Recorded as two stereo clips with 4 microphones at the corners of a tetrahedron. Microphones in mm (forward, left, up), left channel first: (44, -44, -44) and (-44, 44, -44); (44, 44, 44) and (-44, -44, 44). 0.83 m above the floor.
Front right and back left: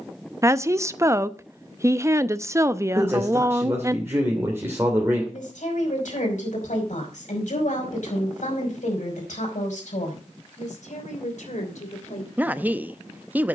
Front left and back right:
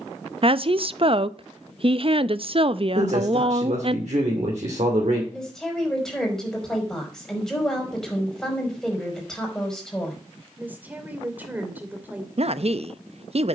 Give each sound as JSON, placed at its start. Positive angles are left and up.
{"t": 0.4, "sound": "a woman speaking", "azimuth_deg": -165, "distance_m": 0.5}
{"t": 3.0, "sound": "a man speaking", "azimuth_deg": -155, "distance_m": 2.5}
{"t": 5.3, "sound": "a woman speaking", "azimuth_deg": -40, "distance_m": 5.0}
{"t": 10.6, "sound": "a woman speaking", "azimuth_deg": -60, "distance_m": 2.5}
{"t": 12.4, "sound": "a woman speaking", "azimuth_deg": -155, "distance_m": 0.6}